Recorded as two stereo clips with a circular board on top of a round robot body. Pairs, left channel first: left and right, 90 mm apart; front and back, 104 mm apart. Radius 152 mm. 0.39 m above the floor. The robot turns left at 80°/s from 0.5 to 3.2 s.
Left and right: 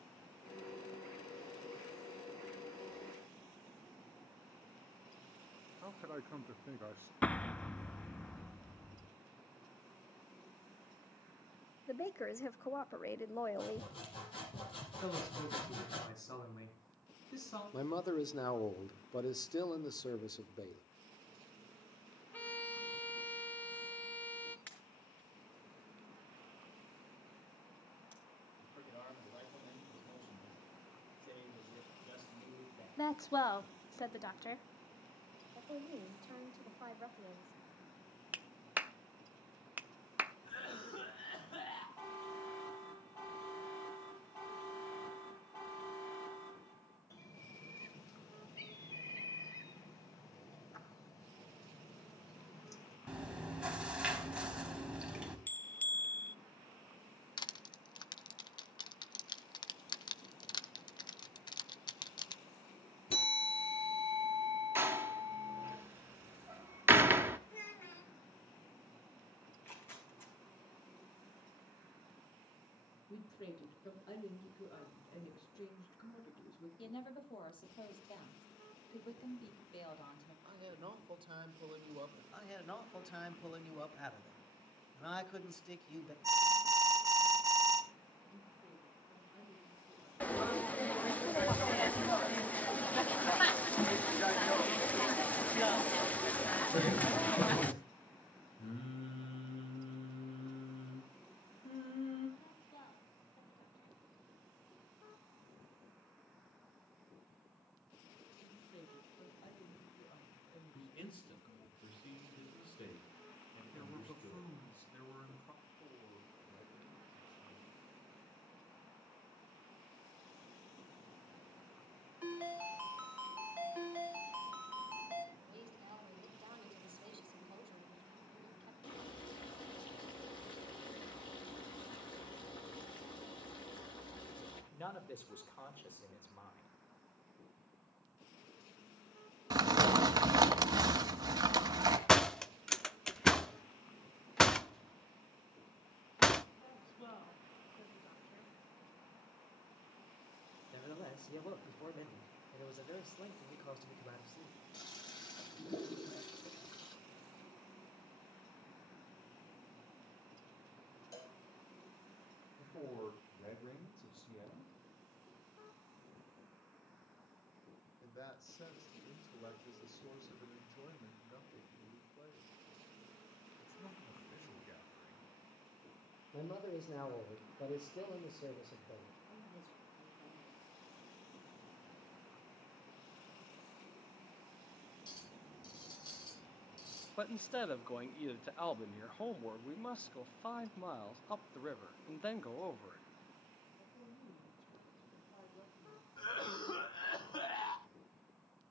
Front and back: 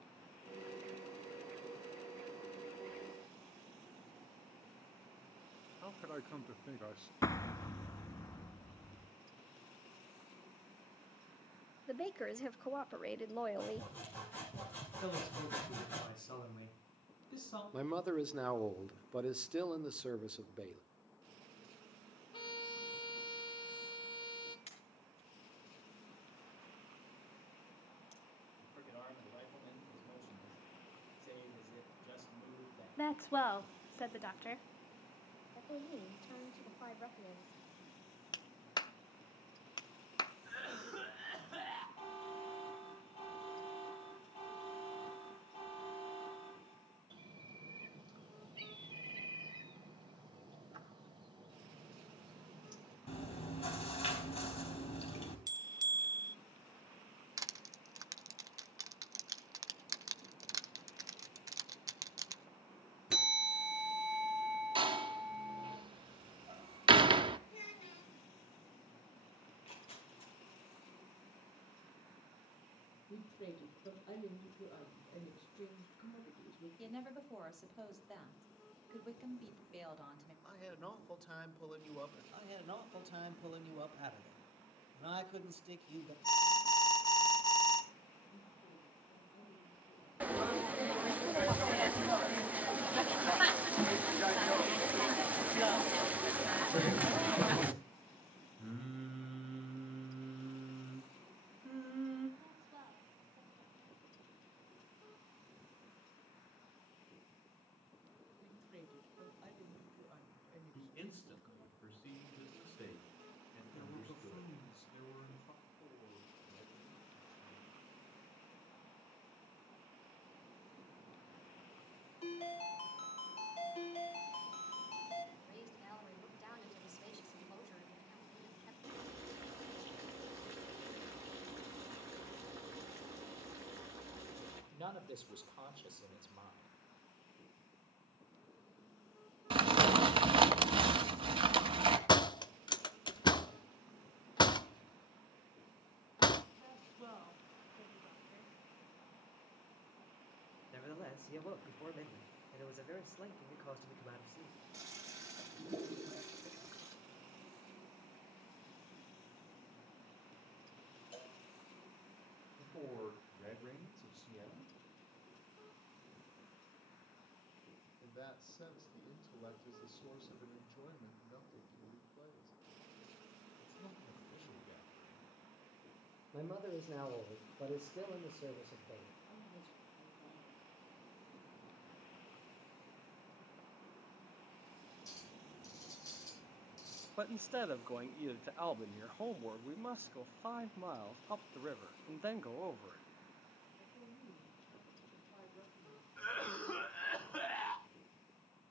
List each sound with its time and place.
5.8 s a man speaking: 115° right, 0.9 m
7.2 s an explosion: 25° left, 0.5 m
11.9 s a woman speaking: 75° left, 0.8 m
13.6 s sawing: 75° left, 6.5 m
15.0 s a man speaking: 45° left, 4.5 m
17.7 s a man speaking: 105° left, 1.3 m
22.3 s a violin: 25° left, 1.5 m
24.7 s a pop: 20° left, 5.5 m
28.6 s a man speaking: 60° left, 5.5 m
33.0 s a woman speaking: 60° left, 1.1 m
35.5 s a woman speaking: 50° right, 2.5 m
38.3 s a clap: 25° right, 1.1 m
40.5 s a cough: 100° left, 2.5 m
42.0 s a buzzer: 25° left, 7.5 m
47.1 s a bird: 140° left, 2 m
53.1 s chewing: 10° right, 4.5 m
55.5 s a bell: 150° left, 0.5 m
57.4 s crushing: 125° left, 0.8 m
63.1 s a bell: 100° left, 3.5 m
64.8 s a door slam: 155° right, 1.5 m
67.5 s a child speaking: 25° left, 3.5 m
69.4 s tearing paper: 25° left, 6 m
73.1 s a woman speaking: 50° left, 8 m
76.8 s a woman speaking: 95° left, 3.5 m
80.4 s a man speaking: 85° right, 2.5 m
82.3 s a man speaking: 170° left, 2 m
86.2 s an alarm: 45° right, 2 m
88.3 s a woman speaking: straight ahead, 5 m
90.2 s frying: 130° left, 1.2 m
96.7 s laughter: 65° left, 4.5 m
98.6 s singing: 90° left, 6 m
102.4 s a woman speaking: 125° left, 4.5 m
108.4 s a woman speaking: 95° left, 4 m
110.7 s a man speaking: 75° left, 7.5 m
113.7 s a man speaking: 20° left, 5 m
115.6 s a man speaking: 55° left, 9 m
122.2 s a ringtone: 20° right, 2.5 m
125.3 s a woman speaking: 70° right, 3.5 m
128.8 s boiling: 120° left, 6.5 m
134.7 s a man speaking: 155° left, 1.9 m
139.5 s crumpling: 140° right, 1.1 m
142.1 s a door slam: 10° left, 1.0 m
146.6 s a woman speaking: 115° left, 5 m
150.7 s a man speaking: 70° left, 3 m
154.7 s a toilet flushing: 120° left, 3 m
161.1 s a cowbell: 40° left, 4.5 m
162.6 s a man speaking: 90° left, 8 m
168.0 s a man speaking: 45° left, 3 m
173.6 s a man speaking: 30° left, 4 m
176.3 s a man speaking: 105° left, 2.5 m
179.3 s a woman speaking: 30° left, 9 m
185.1 s a clink: 60° left, 8.5 m
187.2 s a man speaking: 145° left, 0.9 m
193.8 s a woman speaking: 80° left, 7.5 m
196.2 s a cough: 75° left, 2.5 m